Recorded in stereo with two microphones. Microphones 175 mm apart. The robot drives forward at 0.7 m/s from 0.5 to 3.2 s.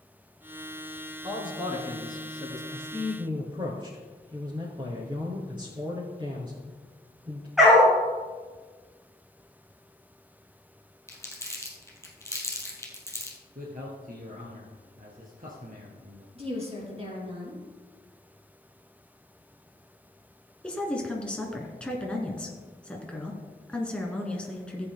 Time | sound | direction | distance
1.2 | a man speaking | 25° right (ahead or behind) | 1.8 m
2.7 | a man speaking | 30° right (ahead or behind) | 2.5 m
7.6 | a dog barking | centre (ahead or behind) | 5 m
11.1 | crumpling | 15° left (ahead or behind) | 2 m
13.6 | a man speaking | 55° right (ahead or behind) | 2.0 m
16.4 | a woman speaking | 35° right (ahead or behind) | 4 m
20.6 | a woman speaking | 5° left (ahead or behind) | 1.6 m